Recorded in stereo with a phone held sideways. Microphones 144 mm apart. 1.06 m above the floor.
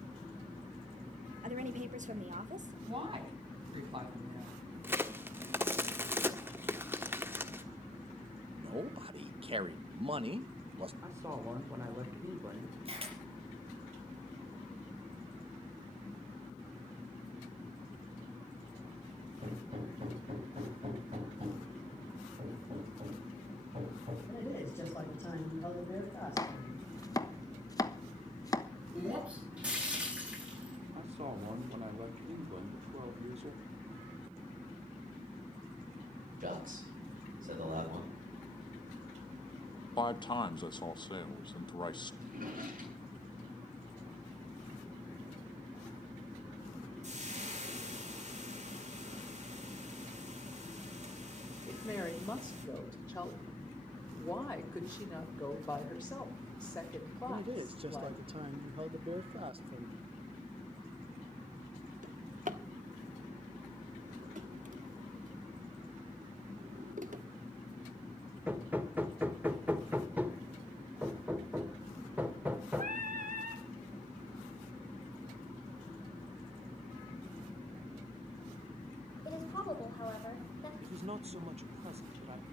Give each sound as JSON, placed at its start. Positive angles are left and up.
{"t": 1.4, "sound": "a woman speaking", "side_deg": -60, "distance_m": 1.4}
{"t": 2.9, "sound": "a woman speaking", "side_deg": -35, "distance_m": 7.0}
{"t": 4.8, "sound": "a crack", "side_deg": -15, "distance_m": 1.3}
{"t": 8.6, "sound": "a man speaking", "side_deg": -40, "distance_m": 1.2}
{"t": 11.0, "sound": "a man speaking", "side_deg": -20, "distance_m": 3.5}
{"t": 12.8, "sound": "a camera shutter", "side_deg": -40, "distance_m": 6.0}
{"t": 19.4, "sound": "hammering", "side_deg": -45, "distance_m": 6.0}
{"t": 24.3, "sound": "a man speaking", "side_deg": 15, "distance_m": 6.0}
{"t": 26.4, "sound": "chopping", "side_deg": 25, "distance_m": 1.1}
{"t": 28.9, "sound": "breaking glass", "side_deg": -10, "distance_m": 9.0}
{"t": 30.9, "sound": "a man speaking", "side_deg": -50, "distance_m": 3.0}
{"t": 36.4, "sound": "a man speaking", "side_deg": -75, "distance_m": 6.0}
{"t": 40.0, "sound": "a man speaking", "side_deg": 30, "distance_m": 1.1}
{"t": 42.2, "sound": "a drawer", "side_deg": -80, "distance_m": 8.5}
{"t": 47.0, "sound": "frying", "side_deg": -55, "distance_m": 2.5}
{"t": 51.7, "sound": "a woman speaking", "side_deg": 10, "distance_m": 2.0}
{"t": 57.3, "sound": "a man speaking", "side_deg": -40, "distance_m": 0.9}
{"t": 62.0, "sound": "a drawer", "side_deg": -65, "distance_m": 1.2}
{"t": 68.5, "sound": "hammering", "side_deg": -10, "distance_m": 1.8}
{"t": 72.8, "sound": "singing", "side_deg": -80, "distance_m": 2.5}
{"t": 79.2, "sound": "a woman speaking", "side_deg": 30, "distance_m": 5.0}
{"t": 80.8, "sound": "a woman speaking", "side_deg": -50, "distance_m": 0.9}